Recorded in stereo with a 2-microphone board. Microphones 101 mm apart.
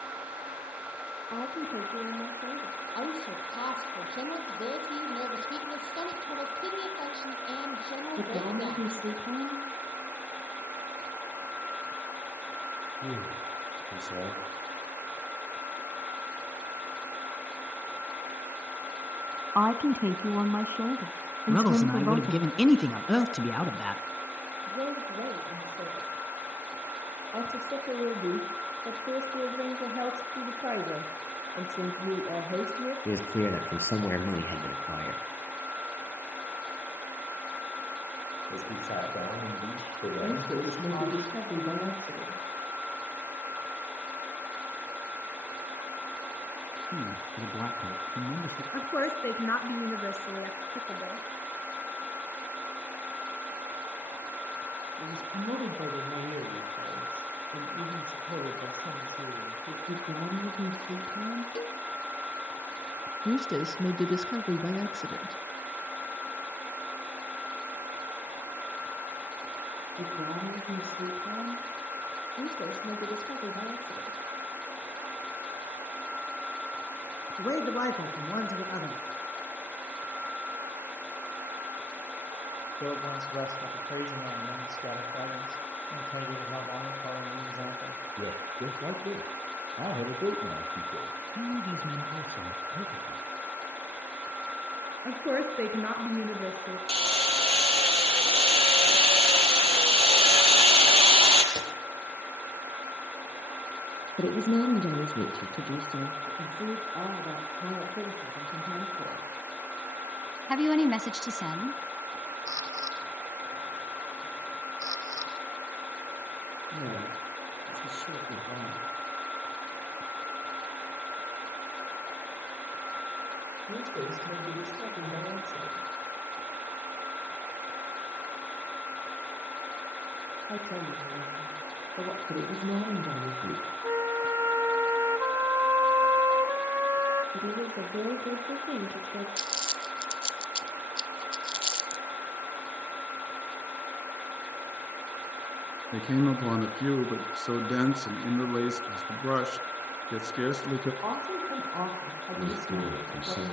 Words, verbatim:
I can take you in my favor. Unsurpassed for general debility, nervous weakness, stomach trouble, kidney infection, and general breakdown. Did that make you sleep well? Hmm, he said. I can take you on my shoulder. Ruggles and I would have given anything on earth to be out of that. Very great in the service. Lots of supper will do, but first we'll arrange a house through the private. And since we are hastier, it was clear that from somewhere money had been acquired. As we sat down and reached the way, it was made a discovery by accident. Hmm, the black coat, tremendously. Of course, they cannot be universally applicable. It was promoted by the Nairobi crowds, and even supported by some Syrians. Did God make you sleep time? Eustace made the discovery by accident. Did God make you sleep time? Eustace made the discovery by accident. Wave the rifle from one to the other. Philip once rushed like a crazy man among the scattered fragments, imitated how long following the example. Yes, just like this. I have a great knife, he said. He knew these men also perfectly. Of course, they cannot be universal. But it was not in Johnny's nature to do so. And so it's all that quiet criticism sometimes for. Have you any message to send? No, this is shortly gone. Eustace made the discovery by accident. I tell you, but what could it was not in Johnny's nature. But it is a very dreadful thing to say. They came upon a few, but so dense and interlaced was the brush, yet scarcely could. Often and often had been discovered.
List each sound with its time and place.
1.3 s a woman speaking: 25° left (ahead or behind), 3.5 m; by 2.8 s 30° left (ahead or behind), 4.5 m
3.0 s a woman speaking: 55° left (ahead or behind), 5 m
8.2 s a woman speaking: 65° right (ahead or behind), 5 m
13.0 s a man speaking: 5° left (ahead or behind), 5.5 m
19.6 s a woman speaking: 20° right (ahead or behind), 1.1 m
21.5 s a man speaking: 5° left (ahead or behind), 1.4 m
24.7 s a woman speaking: 60° right (ahead or behind), 5 m
27.3 s a woman speaking: 30° right (ahead or behind), 3.5 m
33.0 s a man speaking: 25° left (ahead or behind), 3 m
38.5 s a man speaking: 80° left, 7 m
40.2 s a woman speaking: 15° left (ahead or behind), 7 m
46.9 s a man speaking: 25° left (ahead or behind), 1.6 m
48.7 s a woman speaking: 25° left (ahead or behind), 2 m
55.0 s a woman speaking: 70° right (ahead or behind), 4 m
59.9 s a woman speaking: 55° right (ahead or behind), 3 m
61.5 s a cowbell: 55° left (ahead or behind), 1.7 m
63.2 s a woman speaking: 5° right (ahead or behind), 1.7 m
70.0 s a woman speaking: 70° right (ahead or behind), 6.5 m
72.4 s a woman speaking: 45° left (ahead or behind), 5 m
77.4 s a man speaking: 35° left (ahead or behind), 2.5 m
82.8 s a man speaking: 35° left (ahead or behind), 5 m
88.2 s a man speaking: 35° right (ahead or behind), 3 m
91.3 s a man speaking: 15° left (ahead or behind), 2.5 m
95.0 s a woman speaking: 15° right (ahead or behind), 2.5 m
96.9 s hammering: 70° right (ahead or behind), 3.5 m
101.5 s tearing paper: 45° right (ahead or behind), 4 m
104.2 s a woman speaking: 60° left (ahead or behind), 2.5 m
106.3 s a woman speaking: 5° left (ahead or behind), 4 m
110.5 s a woman speaking: 5° right (ahead or behind), 1.1 m
112.5 s a camera shutter: 30° left (ahead or behind), 2.5 m
116.7 s a woman speaking: 70° left (ahead or behind), 5 m
123.7 s a woman speaking: 35° right (ahead or behind), 9 m
130.5 s a woman speaking: 20° left (ahead or behind), 6.5 m
132.3 s a woman speaking: 60° right (ahead or behind), 5 m
133.8 s a flute: 30° right (ahead or behind), 1.3 m
137.3 s a woman speaking: 70° right (ahead or behind), 4.5 m
139.4 s crumpling: 60° left (ahead or behind), 0.5 m
145.9 s a man speaking: centre (ahead or behind), 2 m
151.0 s a woman speaking: 35° right (ahead or behind), 6.5 m
152.4 s a man speaking: 75° right (ahead or behind), 6 m